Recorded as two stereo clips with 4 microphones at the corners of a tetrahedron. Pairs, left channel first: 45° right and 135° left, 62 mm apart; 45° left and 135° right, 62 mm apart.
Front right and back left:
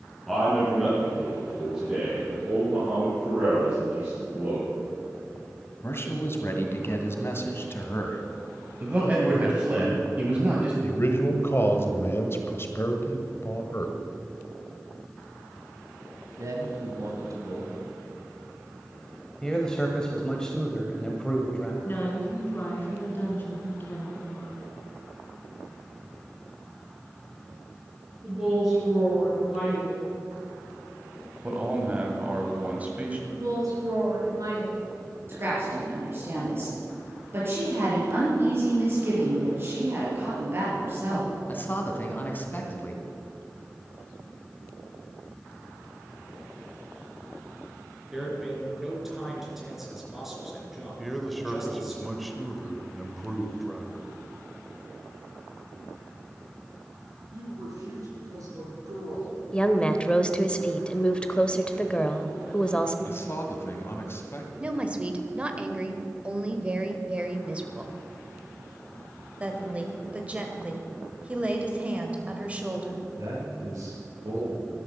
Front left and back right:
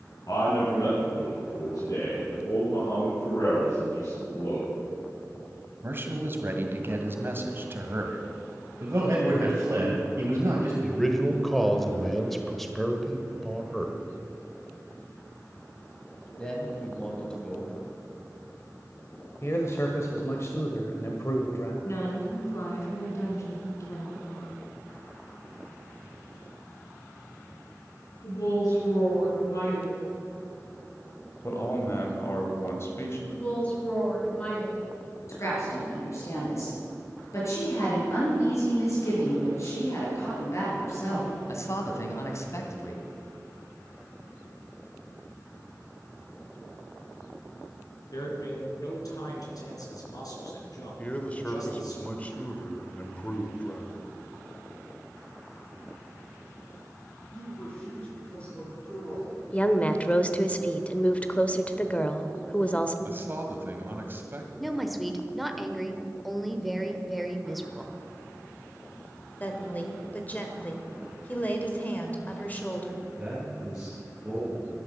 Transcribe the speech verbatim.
I know nothing for today. Old Muhammad Farrell is just low. Mercer was ready to get his message to her. Though Edward had fled, he was not just the original cause of man's prosperity upon earth. Then he wanted to go. Here the surface was much smoother and improved rather. Now you can fly from the dungeon. The bulls roared mightily. But all men are of one species. The bulls roared mightily. Scraps didn't understand this, but she had an uneasy misgiving that she had a cotton bag herself. I saw the thing unexpectedly. There had been no time to tense his muscles and jump. Here the surface was much smoother and improved rather. Young Matt rose to his feet and moved closer to the girl, who was also... I saw the thing unexpected. No, my sweet, not angry, only very, very miserable. Suddenly, but gently, he laid his hand on her shoulder. That is bold.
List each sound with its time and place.
0.3 s a man speaking: 45° left, 4.5 m; by 4.7 s 80° left, 8 m
5.8 s a man speaking: 85° right, 1.9 m
8.8 s a man speaking: 170° right, 2.5 m
10.8 s a man speaking: 40° right, 1.4 m
16.4 s a man speaking: 120° left, 3 m
19.4 s a man speaking: 30° left, 1.3 m
21.8 s a woman speaking: 10° left, 3.5 m
28.2 s a woman speaking: 55° left, 6 m
31.4 s a man speaking: 75° left, 2.5 m
33.3 s a woman speaking: 115° left, 5 m
35.3 s a woman speaking: 85° left, 5.5 m
41.5 s a man speaking: 10° left, 2.5 m
48.1 s a man speaking: 50° left, 3.5 m
51.0 s a man speaking: 45° left, 1.3 m
57.3 s a woman speaking: 115° left, 5.5 m
59.5 s a woman speaking: 5° left, 1.0 m
63.0 s a man speaking: 85° right, 2 m
64.6 s a woman speaking: 140° left, 1.1 m
69.4 s a woman speaking: 85° left, 1.6 m
73.1 s a man speaking: 145° left, 5 m